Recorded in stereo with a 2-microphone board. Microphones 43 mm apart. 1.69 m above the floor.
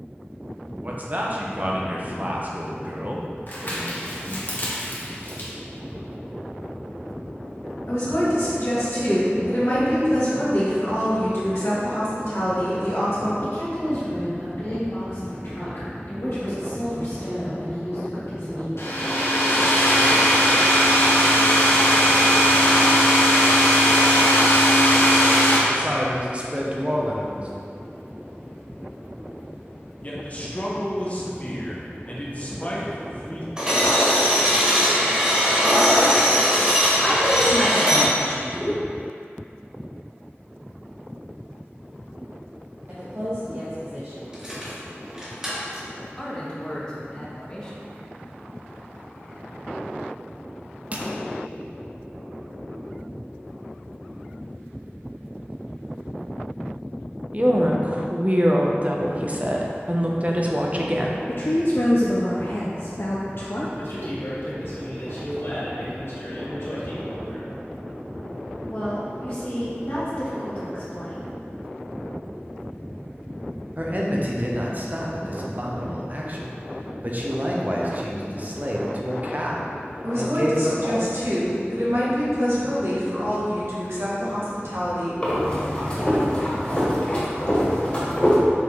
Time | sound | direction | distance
0.8 | a man speaking | 40° right (ahead or behind) | 0.8 m
3.5 | crumpling | 40° left (ahead or behind) | 1.4 m
7.9 | a woman speaking | 80° left | 2 m
13.4 | a woman speaking | 75° left (ahead or behind) | 2 m
18.8 | a hair dryer | 70° left (ahead or behind) | 1.0 m
25.7 | a man speaking | 30° right (ahead or behind) | 0.8 m
30.0 | a man speaking | 35° left (ahead or behind) | 1.0 m
33.6 | hammering | 25° right (ahead or behind) | 1.6 m
37.0 | a woman speaking | 45° left (ahead or behind) | 1.8 m
42.9 | a woman speaking | 50° right (ahead or behind) | 1.1 m
44.3 | keys jangling | 20° right (ahead or behind) | 1.5 m
46.2 | a man speaking | 15° left (ahead or behind) | 1.1 m
50.9 | crushing | 35° right (ahead or behind) | 0.6 m
57.3 | a woman speaking | 30° right (ahead or behind) | 0.7 m
61.3 | a woman speaking | 50° left (ahead or behind) | 0.6 m
63.8 | a man speaking | 60° left (ahead or behind) | 2 m
68.7 | a woman speaking | 30° left (ahead or behind) | 1.3 m
73.8 | a man speaking | 40° right (ahead or behind) | 0.9 m
80.0 | a woman speaking | 65° right (ahead or behind) | 1.6 m
85.2 | breathing | 20° left (ahead or behind) | 1.6 m